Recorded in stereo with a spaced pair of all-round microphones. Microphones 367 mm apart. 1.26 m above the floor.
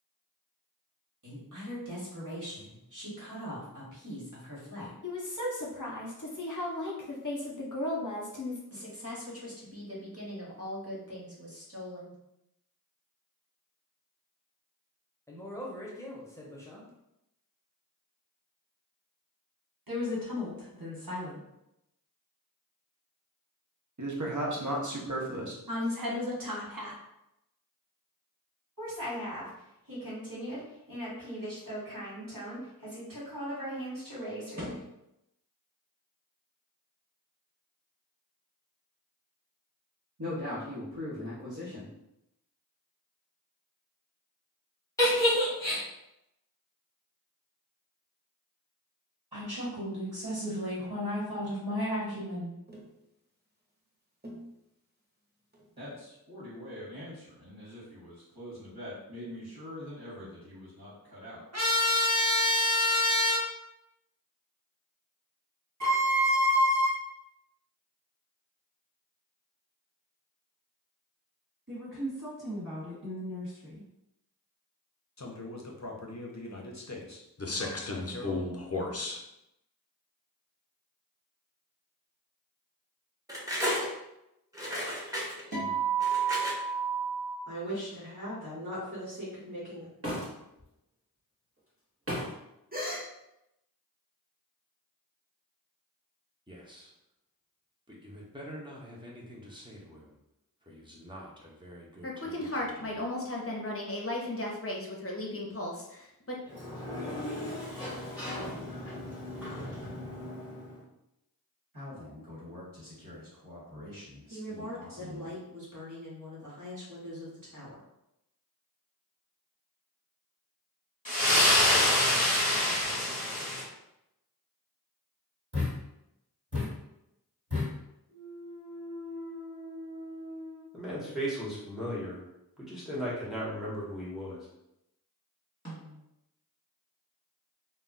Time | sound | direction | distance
1.2 | a woman speaking | 55° right (ahead or behind) | 1.3 m
5.0 | a woman speaking | 55° left (ahead or behind) | 0.7 m
8.7 | a woman speaking | 40° right (ahead or behind) | 0.9 m
15.3 | a man speaking | 10° left (ahead or behind) | 0.5 m
19.9 | a woman speaking | 70° right (ahead or behind) | 1.1 m
24.0 | a man speaking | 55° right (ahead or behind) | 0.6 m
25.7 | a woman speaking | 65° right (ahead or behind) | 0.8 m
28.8 | a woman speaking | 60° right (ahead or behind) | 1.3 m
34.6 | a thud | 45° right (ahead or behind) | 0.9 m
40.2 | a man speaking | 55° right (ahead or behind) | 0.9 m
45.0 | a giggle | 10° left (ahead or behind) | 1.1 m
49.3 | a woman speaking | 85° right | 1.0 m
52.7 | tapping | 30° right (ahead or behind) | 0.6 m
55.8 | a man speaking | 70° right (ahead or behind) | 1.2 m
61.5 | a trumpet | 45° right (ahead or behind) | 0.7 m
65.8 | a violin | 50° right (ahead or behind) | 0.7 m
71.7 | a woman speaking | 55° right (ahead or behind) | 1.6 m
75.2 | a man speaking | 50° left (ahead or behind) | 0.6 m
77.4 | a man speaking | 40° left (ahead or behind) | 0.5 m
83.3 | cutlery clinking | 10° right (ahead or behind) | 0.6 m
85.5 | a guitar | 65° right (ahead or behind) | 1.1 m
87.5 | a woman speaking | 50° right (ahead or behind) | 1.2 m
90.0 | a door slam | 40° right (ahead or behind) | 0.8 m
92.7 | a gasp | 25° right (ahead or behind) | 0.5 m
96.5 | a man speaking | 15° right (ahead or behind) | 0.5 m
102.0 | a woman speaking | 40° left (ahead or behind) | 0.6 m
106.5 | a sliding door | 5° right (ahead or behind) | 1.2 m
111.7 | a man speaking | 60° right (ahead or behind) | 1.3 m
114.3 | a woman speaking | 55° right (ahead or behind) | 1.1 m
121.0 | a splash | 20° left (ahead or behind) | 1.1 m
125.5 | a thud | 30° right (ahead or behind) | 1.7 m
128.1 | a clunk | 20° right (ahead or behind) | 1.0 m
130.7 | a man speaking | centre (ahead or behind) | 0.8 m
135.7 | a snare drum | 15° left (ahead or behind) | 1.3 m